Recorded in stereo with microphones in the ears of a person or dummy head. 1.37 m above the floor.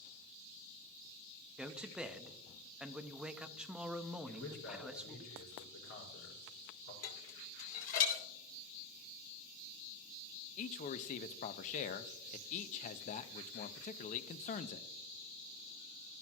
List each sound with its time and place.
1.6 s a man speaking: 5° right (ahead or behind), 0.5 m
4.2 s a man speaking: 75° left (ahead or behind), 5 m
7.0 s dishes clattering: 45° left (ahead or behind), 2.5 m
10.6 s a man speaking: 40° left (ahead or behind), 0.6 m